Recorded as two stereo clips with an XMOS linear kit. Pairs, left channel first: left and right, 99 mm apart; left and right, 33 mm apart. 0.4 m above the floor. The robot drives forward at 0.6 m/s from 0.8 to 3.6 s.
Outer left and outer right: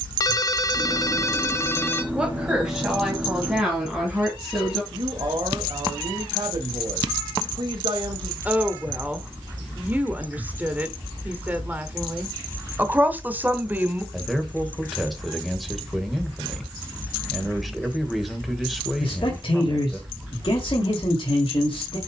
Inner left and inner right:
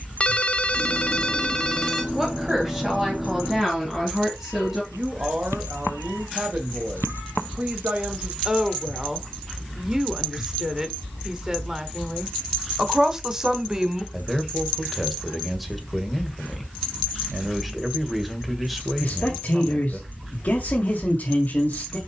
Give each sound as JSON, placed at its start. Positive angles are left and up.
{"t": 0.2, "sound": "a ringtone", "side_deg": 35, "distance_m": 0.7}
{"t": 2.1, "sound": "a woman speaking", "side_deg": -10, "distance_m": 1.9}
{"t": 4.9, "sound": "a man speaking", "side_deg": -45, "distance_m": 1.8}
{"t": 8.4, "sound": "a woman speaking", "side_deg": -15, "distance_m": 1.2}
{"t": 12.8, "sound": "a woman speaking", "side_deg": -15, "distance_m": 1.1}
{"t": 14.1, "sound": "a man speaking", "side_deg": 0, "distance_m": 1.7}
{"t": 19.0, "sound": "a man speaking", "side_deg": 55, "distance_m": 1.9}